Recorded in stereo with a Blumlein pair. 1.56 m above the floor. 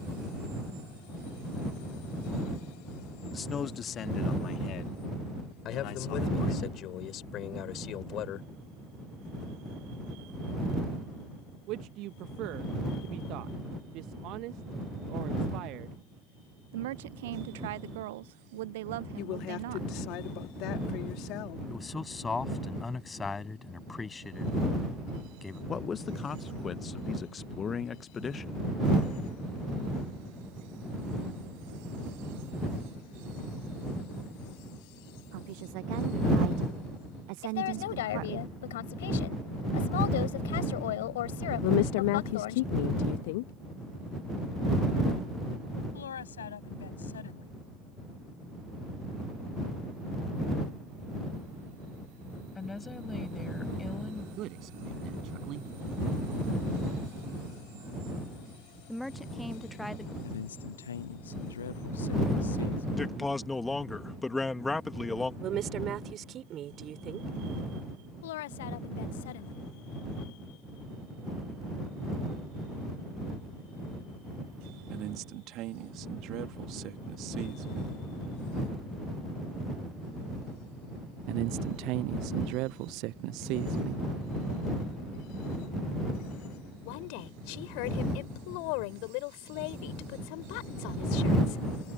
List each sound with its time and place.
3.3 s a man speaking: 20° left; by 6.7 s 45° left
5.7 s a man speaking: 35° left
11.7 s a man speaking: 40° right
16.7 s a woman speaking: 55° right
19.2 s a woman speaking: 40° left
21.7 s a man speaking: 15° left
25.7 s a man speaking: 20° left
35.3 s a woman speaking: 45° right
37.4 s a woman speaking: 55° left
41.6 s a woman speaking: 50° left
45.9 s a woman speaking: 65° left
52.5 s a woman speaking: 15° left
54.4 s a man speaking: 35° right
58.9 s a woman speaking: 5° left
60.2 s a man speaking: 65° left
63.0 s a man speaking: 10° left
65.4 s a woman speaking: 30° right
68.2 s a woman speaking: 55° left
74.9 s a man speaking: 35° right
81.3 s a man speaking: 40° right
86.8 s a woman speaking: 45° left